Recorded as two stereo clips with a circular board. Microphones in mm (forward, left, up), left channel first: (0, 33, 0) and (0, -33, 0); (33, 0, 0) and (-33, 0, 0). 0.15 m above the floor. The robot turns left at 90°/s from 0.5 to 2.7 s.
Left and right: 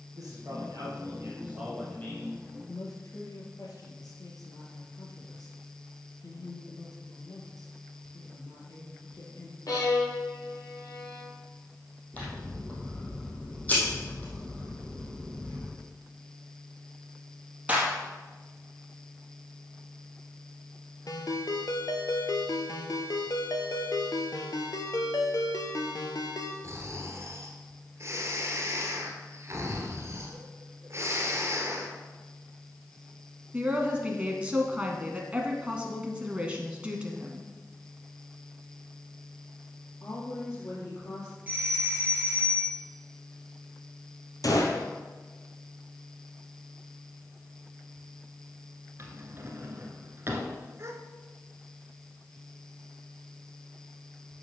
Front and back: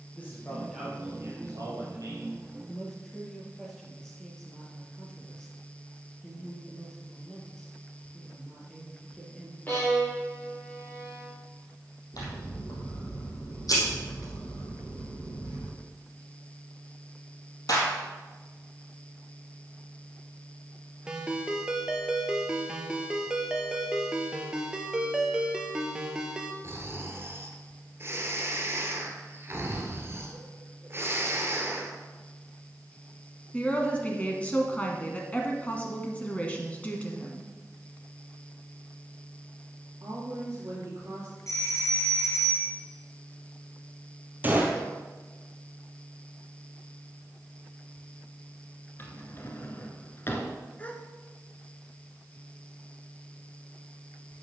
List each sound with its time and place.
0.1 s a man speaking: 70° right, 3.5 m; by 2.3 s 130° left, 3.5 m
2.7 s a man speaking: 85° left, 3 m; by 9.6 s 80° left, 3 m
9.7 s a violin: 60° left, 4 m
12.1 s scissors: 25° left, 4 m
17.7 s a clap: 20° right, 3 m
21.1 s a ringtone: 100° left, 1.1 m
26.6 s snoring: 130° right, 1.6 m
33.5 s a woman speaking: 40° right, 1.4 m
40.0 s a woman speaking: 130° left, 3.5 m
41.5 s a doorbell: 25° right, 3 m
44.4 s a gunshot: 120° left, 1.5 m
49.0 s a drawer: 45° right, 1.5 m
50.8 s a gasp: 60° right, 1.1 m